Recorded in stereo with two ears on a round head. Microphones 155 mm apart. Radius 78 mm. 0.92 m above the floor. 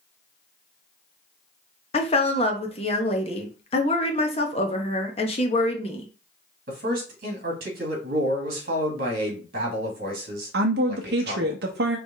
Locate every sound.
1.9 s a woman speaking: 35° left (ahead or behind), 1.0 m
6.7 s a man speaking: 55° right (ahead or behind), 2 m
10.5 s a woman speaking: 65° right (ahead or behind), 0.6 m